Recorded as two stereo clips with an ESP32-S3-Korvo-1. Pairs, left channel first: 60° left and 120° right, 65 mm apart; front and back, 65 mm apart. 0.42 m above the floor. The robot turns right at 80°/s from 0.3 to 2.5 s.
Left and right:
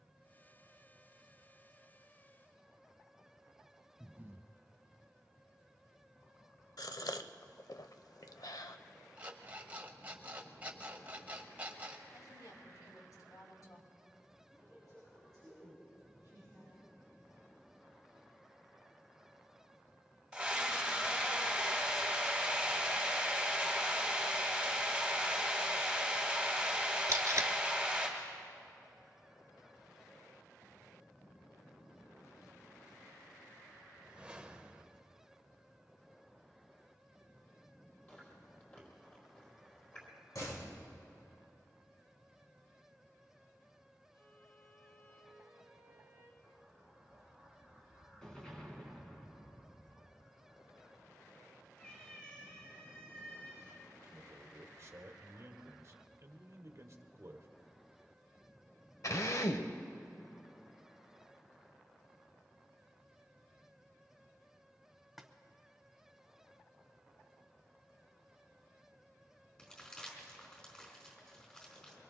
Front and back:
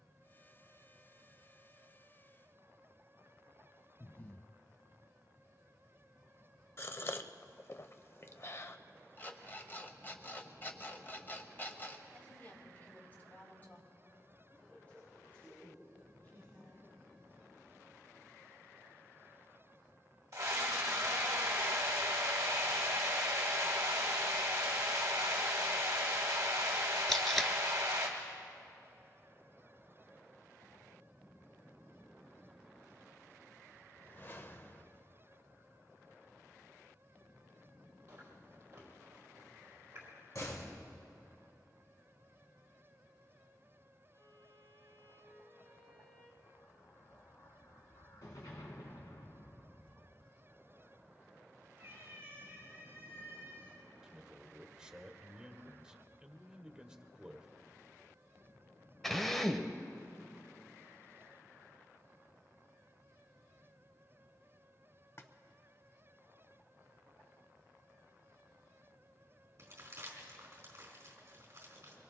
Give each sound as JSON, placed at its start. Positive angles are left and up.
{"t": 4.0, "sound": "breathing", "azimuth_deg": -60, "distance_m": 0.6}
{"t": 6.8, "sound": "a gasp", "azimuth_deg": 45, "distance_m": 0.6}
{"t": 9.2, "sound": "an alarm clock", "azimuth_deg": -55, "distance_m": 1.1}
{"t": 12.1, "sound": "a woman speaking", "azimuth_deg": 60, "distance_m": 3.0}
{"t": 14.5, "sound": "a woman speaking", "azimuth_deg": 65, "distance_m": 6.0}
{"t": 20.3, "sound": "a scream", "azimuth_deg": 155, "distance_m": 1.8}
{"t": 27.1, "sound": "tape being pulled", "azimuth_deg": -85, "distance_m": 1.1}
{"t": 34.0, "sound": "a whoosh", "azimuth_deg": -50, "distance_m": 0.7}
{"t": 38.1, "sound": "chewing", "azimuth_deg": 125, "distance_m": 4.5}
{"t": 40.4, "sound": "a door slam", "azimuth_deg": 35, "distance_m": 3.0}
{"t": 44.1, "sound": "a violin", "azimuth_deg": 25, "distance_m": 3.5}
{"t": 46.4, "sound": "an explosion", "azimuth_deg": -20, "distance_m": 2.5}
{"t": 51.8, "sound": "a cat meowing", "azimuth_deg": 125, "distance_m": 7.0}
{"t": 54.0, "sound": "a man speaking", "azimuth_deg": -105, "distance_m": 1.2}
{"t": 59.0, "sound": "a drill", "azimuth_deg": 85, "distance_m": 0.9}
{"t": 65.2, "sound": "a splash", "azimuth_deg": -35, "distance_m": 0.9}
{"t": 69.6, "sound": "crumpling", "azimuth_deg": 135, "distance_m": 4.5}